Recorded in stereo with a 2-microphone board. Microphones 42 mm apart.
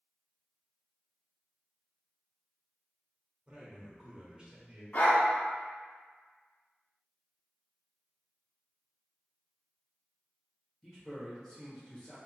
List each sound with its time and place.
3.5 s a man speaking: 20° right (ahead or behind), 1.0 m
4.9 s a dog barking: 55° left (ahead or behind), 1.0 m
10.8 s a man speaking: 15° left (ahead or behind), 1.5 m